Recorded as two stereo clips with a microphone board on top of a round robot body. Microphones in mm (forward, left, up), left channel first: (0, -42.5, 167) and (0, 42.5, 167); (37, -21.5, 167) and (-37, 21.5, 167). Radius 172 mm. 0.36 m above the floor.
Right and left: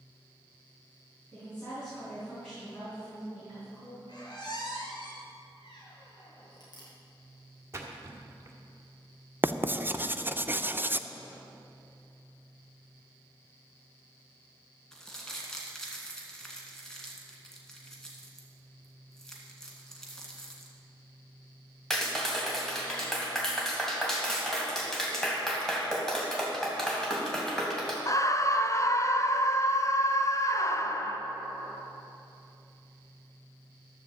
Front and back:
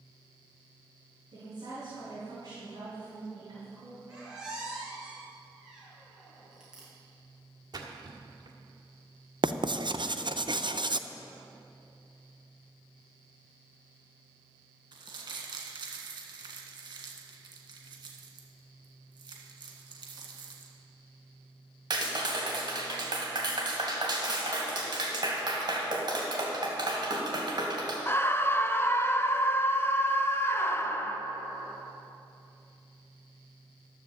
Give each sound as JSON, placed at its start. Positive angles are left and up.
{"t": 1.3, "sound": "a woman speaking", "azimuth_deg": -165, "distance_m": 4.5}
{"t": 4.1, "sound": "a squeak", "azimuth_deg": -125, "distance_m": 5.0}
{"t": 7.7, "sound": "a splash", "azimuth_deg": 140, "distance_m": 1.9}
{"t": 9.4, "sound": "writing", "azimuth_deg": 155, "distance_m": 0.6}
{"t": 14.9, "sound": "crumpling", "azimuth_deg": -175, "distance_m": 1.8}
{"t": 21.9, "sound": "a clap", "azimuth_deg": -175, "distance_m": 2.5}
{"t": 28.1, "sound": "a scream", "azimuth_deg": -75, "distance_m": 1.3}